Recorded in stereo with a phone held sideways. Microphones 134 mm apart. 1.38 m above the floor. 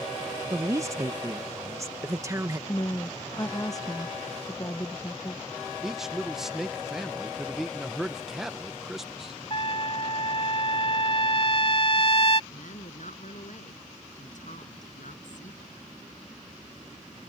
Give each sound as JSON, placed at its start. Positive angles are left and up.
{"t": 0.5, "sound": "a woman speaking", "side_deg": -25}
{"t": 2.7, "sound": "a woman speaking", "side_deg": 25}
{"t": 5.8, "sound": "a man speaking", "side_deg": 0}
{"t": 9.5, "sound": "a trumpet", "side_deg": 40}
{"t": 12.5, "sound": "a woman speaking", "side_deg": 65}